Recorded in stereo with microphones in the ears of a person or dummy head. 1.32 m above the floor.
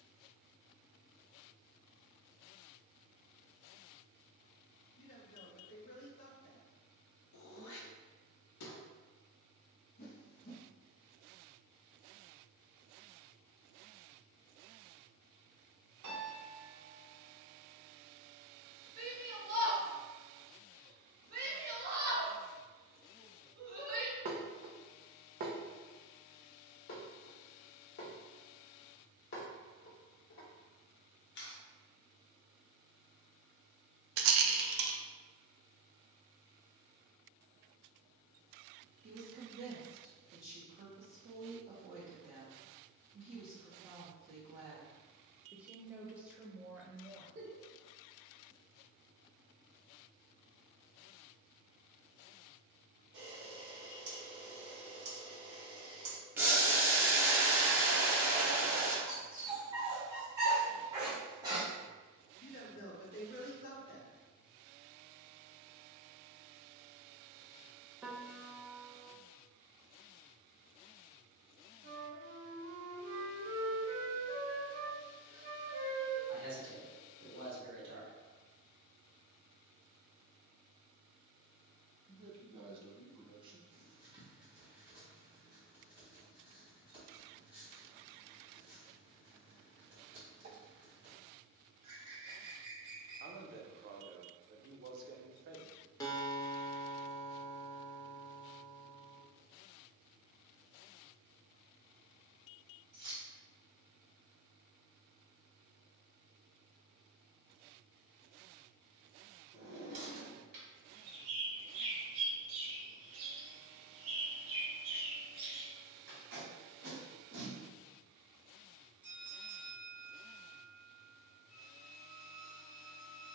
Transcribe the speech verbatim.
You don't know that they really thought that. He was convinced that she purposefully avoided them, and he was profoundly glad, but he noticed her more and more. You don't know that they really thought that. I hesitated. It was very dark. You recognized our new production? Alan bet Prado that he was getting faint.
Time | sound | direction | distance
5.0 | a man speaking | 60° left (ahead or behind) | 0.8 m
7.3 | throat clearing | 80° left | 0.6 m
10.0 | a whoosh | 60° left (ahead or behind) | 0.6 m
16.0 | a piano | 80° right | 1.2 m
19.0 | a shout | 75° right (ahead or behind) | 1.7 m
24.2 | dishes clattering | 40° right (ahead or behind) | 0.6 m
26.9 | dishes clattering | 55° left (ahead or behind) | 0.8 m
31.4 | a camera shutter | 55° left (ahead or behind) | 0.7 m
34.2 | a rattle | 70° right (ahead or behind) | 0.5 m
39.0 | a woman speaking | 25° right (ahead or behind) | 0.6 m
45.5 | a woman speaking | 15° right (ahead or behind) | 0.6 m
47.4 | a giggle | 85° right | 1.4 m
53.1 | a camera shutter | 55° right (ahead or behind) | 1.6 m
56.4 | boiling | 15° right (ahead or behind) | 0.5 m
59.1 | a dog barking | 15° right (ahead or behind) | 1.3 m
62.4 | a man speaking | 40° left (ahead or behind) | 0.7 m
68.0 | a piano | centre (ahead or behind) | 0.6 m
71.8 | a flute | 65° right (ahead or behind) | 1.8 m
76.3 | a man speaking | 70° right (ahead or behind) | 1.8 m
82.1 | a man speaking | 40° right (ahead or behind) | 0.8 m
83.7 | writing | 20° right (ahead or behind) | 1.2 m
90.2 | a splash | 85° right | 1.4 m
91.8 | a bird | 75° right (ahead or behind) | 1.5 m
93.2 | a man speaking | 60° right (ahead or behind) | 0.6 m
96.0 | a guitar | 10° left (ahead or behind) | 0.5 m
102.9 | keys jangling | 50° right (ahead or behind) | 1.8 m
109.5 | a drawer | 60° right (ahead or behind) | 1.7 m
110.8 | a bird | 90° right | 1.3 m
116.1 | tape being pulled | 55° right (ahead or behind) | 1.5 m
119.0 | a bell | centre (ahead or behind) | 0.6 m
121.5 | a squeak | 45° left (ahead or behind) | 1.0 m